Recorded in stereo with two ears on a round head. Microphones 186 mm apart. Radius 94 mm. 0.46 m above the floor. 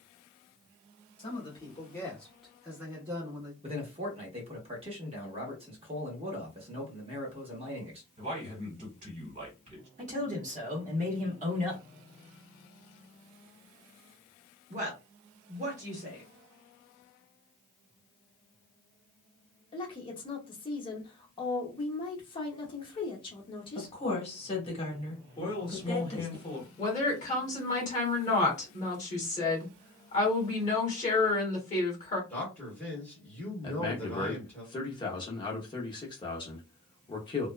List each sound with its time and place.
1.2 s a man speaking: 30° left (ahead or behind), 1.4 m; by 3.5 s 25° right (ahead or behind), 1.4 m
3.6 s a man speaking: 30° right (ahead or behind), 0.9 m
8.2 s a man speaking: 35° right (ahead or behind), 1.7 m
10.0 s a man speaking: 35° right (ahead or behind), 1.3 m
14.7 s a woman speaking: 35° right (ahead or behind), 1.1 m
19.7 s a woman speaking: 25° left (ahead or behind), 0.8 m
23.8 s a woman speaking: 30° left (ahead or behind), 1.1 m
25.4 s a man speaking: 25° left (ahead or behind), 1.2 m
26.8 s a woman speaking: 35° left (ahead or behind), 1.2 m
32.3 s a man speaking: 10° left (ahead or behind), 1.6 m
33.6 s a man speaking: 25° left (ahead or behind), 0.7 m